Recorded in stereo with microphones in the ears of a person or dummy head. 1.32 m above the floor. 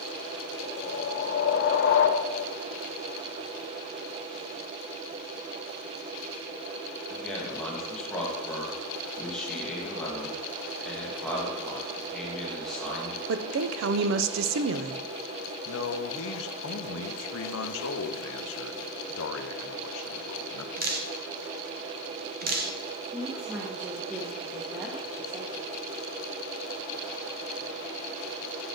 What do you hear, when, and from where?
0.6 s a whoosh: 45° left (ahead or behind), 0.5 m
7.1 s a man speaking: 5° left (ahead or behind), 1.7 m
13.3 s a woman speaking: 70° right (ahead or behind), 0.6 m
15.7 s a man speaking: 65° left (ahead or behind), 0.6 m
20.8 s dripping: 45° right (ahead or behind), 0.8 m
23.1 s a woman speaking: 10° right (ahead or behind), 0.9 m